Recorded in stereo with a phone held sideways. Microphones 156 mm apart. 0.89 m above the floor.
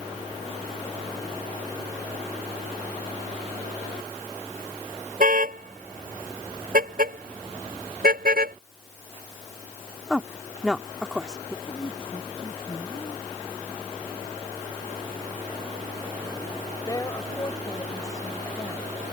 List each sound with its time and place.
5.2 s a car horn: 65° right (ahead or behind); by 8.6 s 75° right (ahead or behind)
10.1 s a woman speaking: 5° right (ahead or behind)
11.7 s a woman speaking: 35° left (ahead or behind)
16.8 s a woman speaking: 25° left (ahead or behind)